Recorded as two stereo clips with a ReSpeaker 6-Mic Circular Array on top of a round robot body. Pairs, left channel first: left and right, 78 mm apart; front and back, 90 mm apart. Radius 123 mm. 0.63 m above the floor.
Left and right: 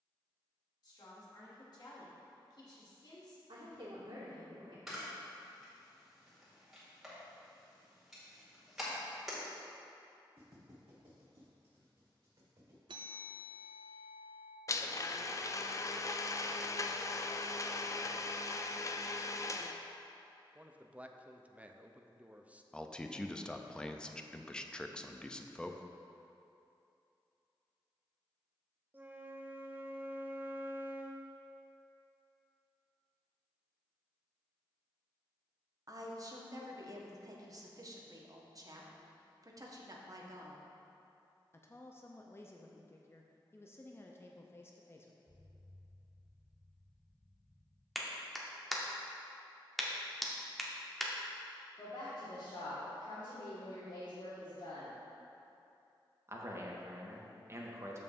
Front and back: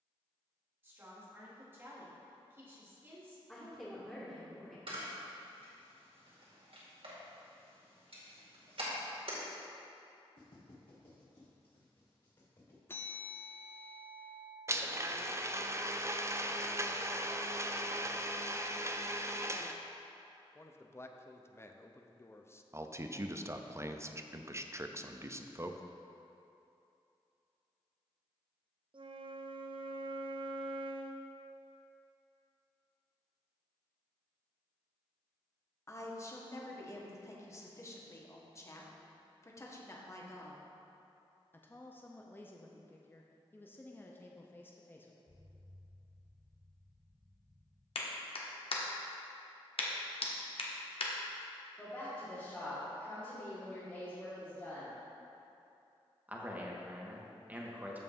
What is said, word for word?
Strong's Article Jelly keeps your skin I hope they smooth. won't hurt him. Okay. One of the black-clothed men opened the door of... I'll teach you to stop playing such impish tricks on decent folk. I shall never be able to thank you sufficiently, old chap, for touching up my dog. A tall, somewhat lazy-looking figure, he was sitting at a table face to face with him. Go back to the shop. Come to me when your day's work is done. I've read Anne of Green Knight, and The Kreutzer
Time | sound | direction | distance
0.8 | a woman speaking | 115° left | 2.5 m
3.5 | a woman speaking | 75° right | 2.0 m
4.9 | a camera shutter | 175° right | 2 m
10.4 | footsteps | 30° right | 3 m
12.9 | a bell | 70° right | 0.5 m
14.7 | a blender | 125° left | 0.6 m
20.6 | a man speaking | 30° right | 0.7 m
22.7 | a man speaking | 160° left | 0.6 m
28.9 | a flute | 155° right | 0.6 m
35.9 | a woman speaking | 55° right | 1.4 m
41.5 | a woman speaking | 55° left | 0.8 m
45.3 | an explosion | 140° right | 1.4 m
48.0 | a clap | straight ahead | 1.2 m
51.8 | a woman speaking | 70° left | 1.8 m
56.3 | a man speaking | 120° right | 1.4 m